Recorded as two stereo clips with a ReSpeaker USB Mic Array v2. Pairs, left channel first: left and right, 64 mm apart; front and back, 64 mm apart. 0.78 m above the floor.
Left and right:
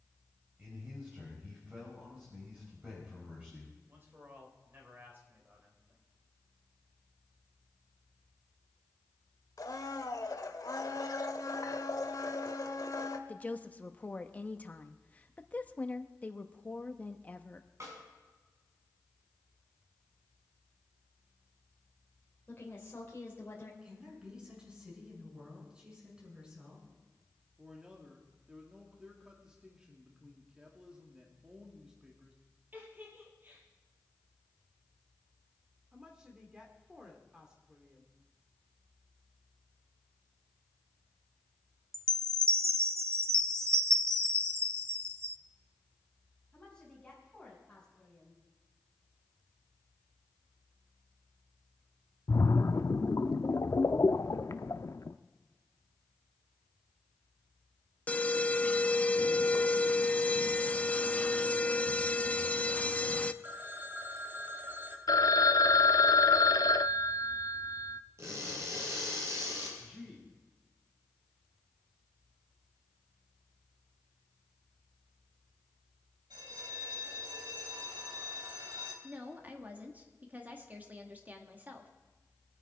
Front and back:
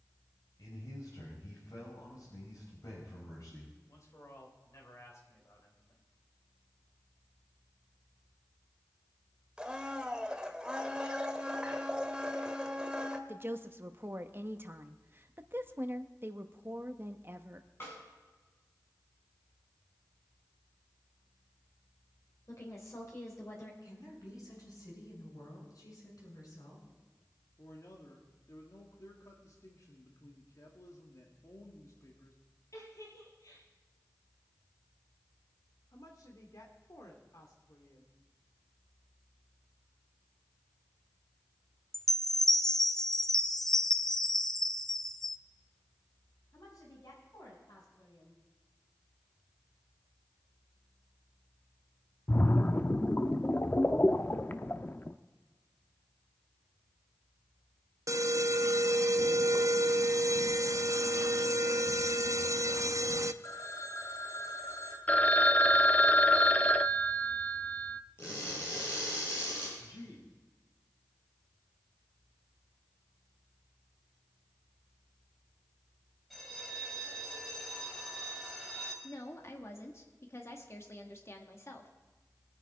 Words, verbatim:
In his turn, he fell on his knees to beg for mercy. Once for all, never ask me about anything. The Josephs were poor at any time, but this winter they were poorer than ever. Looking as sulky as the weather. Can there be such a city in the world? She said to herself. For another, there was no clear-cut distinction between the capitalism that owned newspapers. How much did he get for it? Asked William. How much did he get for it? Asked William. No, I wasn't, because I scarcely understand myself.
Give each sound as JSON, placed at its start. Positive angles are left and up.
{"t": 0.6, "sound": "a man speaking", "azimuth_deg": -25, "distance_m": 5.0}
{"t": 3.9, "sound": "a man speaking", "azimuth_deg": -35, "distance_m": 3.5}
{"t": 9.6, "sound": "a blender", "azimuth_deg": 105, "distance_m": 1.2}
{"t": 13.3, "sound": "a woman speaking", "azimuth_deg": 145, "distance_m": 0.8}
{"t": 17.8, "sound": "a snare drum", "azimuth_deg": -50, "distance_m": 7.0}
{"t": 22.5, "sound": "a woman speaking", "azimuth_deg": 35, "distance_m": 3.5}
{"t": 23.8, "sound": "a woman speaking", "azimuth_deg": -15, "distance_m": 7.5}
{"t": 27.6, "sound": "a man speaking", "azimuth_deg": -15, "distance_m": 2.0}
{"t": 32.7, "sound": "a giggle", "azimuth_deg": -30, "distance_m": 4.0}
{"t": 35.9, "sound": "a woman speaking", "azimuth_deg": -15, "distance_m": 2.0}
{"t": 41.9, "sound": "a chime", "azimuth_deg": -75, "distance_m": 0.5}
{"t": 46.5, "sound": "a woman speaking", "azimuth_deg": 5, "distance_m": 4.5}
{"t": 52.3, "sound": "a splash", "azimuth_deg": 55, "distance_m": 0.5}
{"t": 58.1, "sound": "an alarm", "azimuth_deg": 155, "distance_m": 0.5}
{"t": 63.4, "sound": "a phone ringing", "azimuth_deg": -30, "distance_m": 2.0}
{"t": 65.1, "sound": "a phone ringing", "azimuth_deg": 65, "distance_m": 0.5}
{"t": 68.2, "sound": "crushing", "azimuth_deg": -50, "distance_m": 8.0}
{"t": 69.8, "sound": "a man speaking", "azimuth_deg": 0, "distance_m": 4.0}
{"t": 76.3, "sound": "a bell", "azimuth_deg": -90, "distance_m": 2.5}
{"t": 79.0, "sound": "a woman speaking", "azimuth_deg": -35, "distance_m": 1.6}